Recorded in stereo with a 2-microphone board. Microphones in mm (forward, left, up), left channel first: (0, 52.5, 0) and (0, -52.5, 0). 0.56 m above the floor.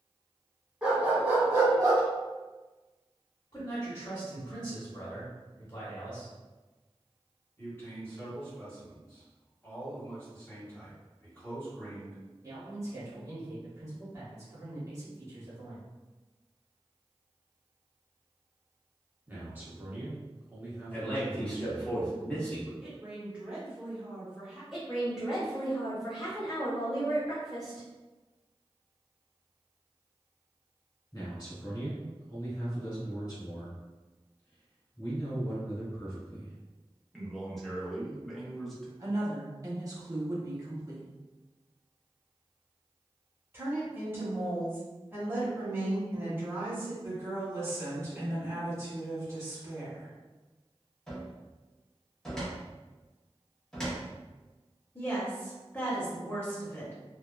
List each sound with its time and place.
0.8 s a dog barking: 10° right (ahead or behind), 1.0 m; by 2.0 s 45° right (ahead or behind), 0.5 m
3.5 s a man speaking: 35° left (ahead or behind), 1.0 m
7.6 s a man speaking: 25° left (ahead or behind), 1.6 m
12.4 s a man speaking: 30° right (ahead or behind), 1.3 m
19.3 s a man speaking: 20° right (ahead or behind), 0.9 m
20.9 s a man speaking: 10° left (ahead or behind), 1.2 m
22.8 s a woman speaking: 10° right (ahead or behind), 0.7 m
24.7 s a woman speaking: 5° right (ahead or behind), 1.5 m
31.1 s a man speaking: 40° left (ahead or behind), 1.2 m
37.1 s a man speaking: centre (ahead or behind), 0.7 m
39.0 s a woman speaking: 35° right (ahead or behind), 0.7 m
43.5 s a woman speaking: 20° right (ahead or behind), 1.1 m
47.0 s a woman speaking: 25° right (ahead or behind), 1.7 m
51.1 s a cupboard door: 5° left (ahead or behind), 0.9 m
55.0 s a woman speaking: 20° left (ahead or behind), 0.8 m